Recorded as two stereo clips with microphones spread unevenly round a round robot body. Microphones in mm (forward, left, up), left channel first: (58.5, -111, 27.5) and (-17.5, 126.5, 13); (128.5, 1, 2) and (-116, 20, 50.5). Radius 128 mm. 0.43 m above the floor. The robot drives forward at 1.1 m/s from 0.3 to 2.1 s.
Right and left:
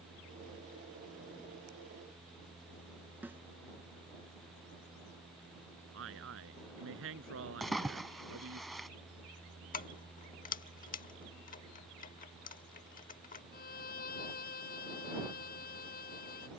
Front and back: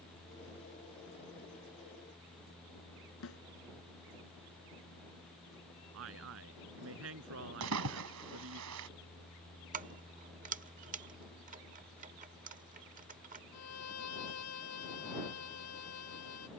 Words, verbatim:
Aye, aye. You may hang for all I care. Whether you...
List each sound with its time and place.
3.2 s a snare drum: 25° left
5.9 s a man speaking: 145° left
7.6 s a splash: 160° right
9.7 s keys jangling: 125° right
13.5 s a violin: 20° right